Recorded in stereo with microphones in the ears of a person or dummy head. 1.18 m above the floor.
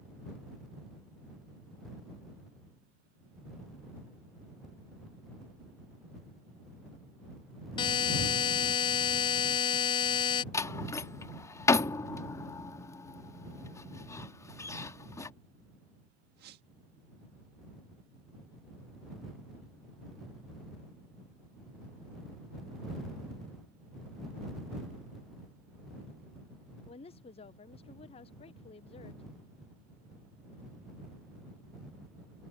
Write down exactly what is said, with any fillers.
When this was over, Mister Woodhouse gratefully observed,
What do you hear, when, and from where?
7.8 s a buzzer: 25° left (ahead or behind)
10.5 s a door slam: 20° left (ahead or behind)
16.4 s a whoosh: 55° right (ahead or behind)
26.9 s a woman speaking: 35° left (ahead or behind)